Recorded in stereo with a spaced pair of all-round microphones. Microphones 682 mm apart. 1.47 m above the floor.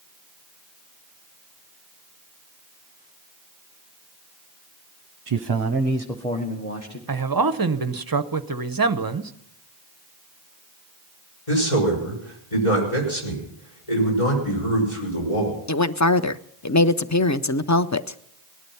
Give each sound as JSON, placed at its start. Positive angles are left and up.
{"t": 5.3, "sound": "a man speaking", "side_deg": -50, "distance_m": 0.8}
{"t": 7.1, "sound": "a man speaking", "side_deg": -30, "distance_m": 0.8}
{"t": 11.5, "sound": "a man speaking", "side_deg": 50, "distance_m": 5.5}
{"t": 15.7, "sound": "a woman speaking", "side_deg": 25, "distance_m": 0.5}